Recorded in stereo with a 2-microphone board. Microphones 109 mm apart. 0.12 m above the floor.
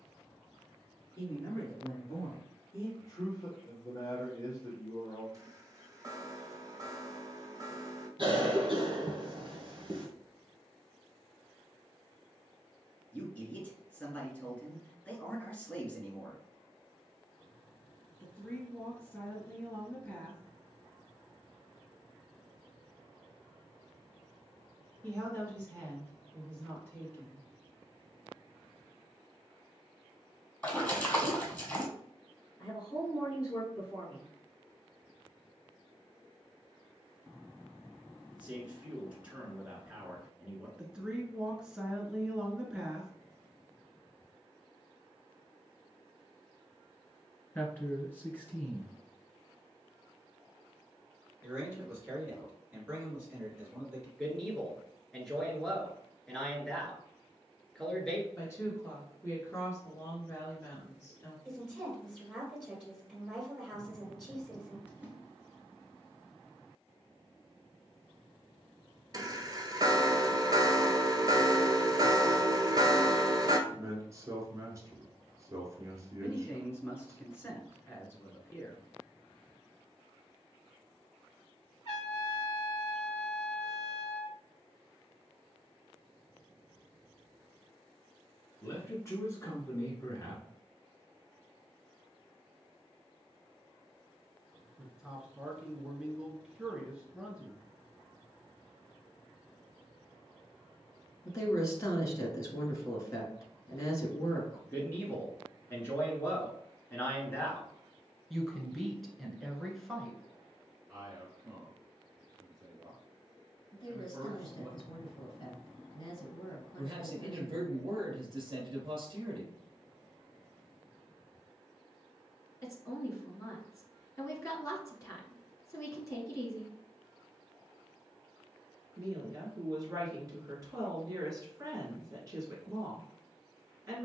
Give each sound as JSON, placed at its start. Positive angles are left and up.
{"t": 1.2, "sound": "a man speaking", "side_deg": 30, "distance_m": 1.8}
{"t": 3.0, "sound": "a man speaking", "side_deg": 30, "distance_m": 1.8}
{"t": 5.3, "sound": "a chime", "side_deg": -30, "distance_m": 1.2}
{"t": 8.2, "sound": "a cough", "side_deg": -50, "distance_m": 1.6}
{"t": 13.1, "sound": "a man speaking", "side_deg": 15, "distance_m": 1.4}
{"t": 18.2, "sound": "a woman speaking", "side_deg": 15, "distance_m": 1.7}
{"t": 25.0, "sound": "a woman speaking", "side_deg": 15, "distance_m": 1.9}
{"t": 30.6, "sound": "a splash", "side_deg": 20, "distance_m": 1.0}
{"t": 32.6, "sound": "a woman speaking", "side_deg": 35, "distance_m": 1.6}
{"t": 38.3, "sound": "a man speaking", "side_deg": -15, "distance_m": 1.6}
{"t": 40.8, "sound": "a woman speaking", "side_deg": -10, "distance_m": 1.1}
{"t": 47.5, "sound": "a man speaking", "side_deg": 20, "distance_m": 1.8}
{"t": 51.4, "sound": "a man speaking", "side_deg": -15, "distance_m": 2.0}
{"t": 54.2, "sound": "a man speaking", "side_deg": 5, "distance_m": 1.5}
{"t": 58.4, "sound": "a woman speaking", "side_deg": 25, "distance_m": 1.6}
{"t": 61.5, "sound": "a woman speaking", "side_deg": -5, "distance_m": 1.6}
{"t": 64.9, "sound": "a splash", "side_deg": -15, "distance_m": 1.1}
{"t": 69.1, "sound": "a chime", "side_deg": -40, "distance_m": 0.6}
{"t": 73.7, "sound": "a man speaking", "side_deg": -30, "distance_m": 1.2}
{"t": 76.2, "sound": "a man speaking", "side_deg": 20, "distance_m": 1.2}
{"t": 81.8, "sound": "a trumpet", "side_deg": 70, "distance_m": 2.0}
{"t": 88.6, "sound": "a man speaking", "side_deg": 25, "distance_m": 1.1}
{"t": 94.8, "sound": "a man speaking", "side_deg": -5, "distance_m": 1.3}
{"t": 101.2, "sound": "a woman speaking", "side_deg": 30, "distance_m": 1.3}
{"t": 104.7, "sound": "a man speaking", "side_deg": 20, "distance_m": 1.3}
{"t": 108.3, "sound": "a woman speaking", "side_deg": 0, "distance_m": 1.1}
{"t": 110.9, "sound": "a man speaking", "side_deg": -35, "distance_m": 1.7}
{"t": 113.7, "sound": "a woman speaking", "side_deg": 50, "distance_m": 2.0}
{"t": 116.8, "sound": "a man speaking", "side_deg": -40, "distance_m": 1.4}
{"t": 122.6, "sound": "a woman speaking", "side_deg": 30, "distance_m": 1.4}
{"t": 129.0, "sound": "a woman speaking", "side_deg": -30, "distance_m": 1.8}